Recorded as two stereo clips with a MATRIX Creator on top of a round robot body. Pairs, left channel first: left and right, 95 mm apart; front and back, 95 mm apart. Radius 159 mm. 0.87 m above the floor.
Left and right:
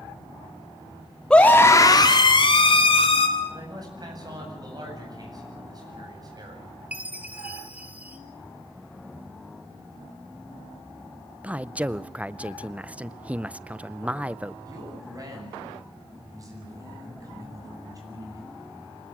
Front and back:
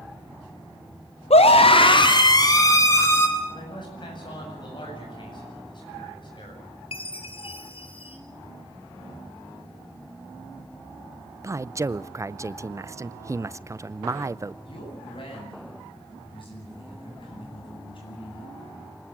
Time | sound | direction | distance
1.3 | a scream | 5° left | 1.7 m
3.5 | a man speaking | 40° right | 8 m
6.9 | a chime | 15° right | 2.5 m
11.4 | a man speaking | 155° right | 0.8 m
14.7 | a man speaking | 35° right | 8.5 m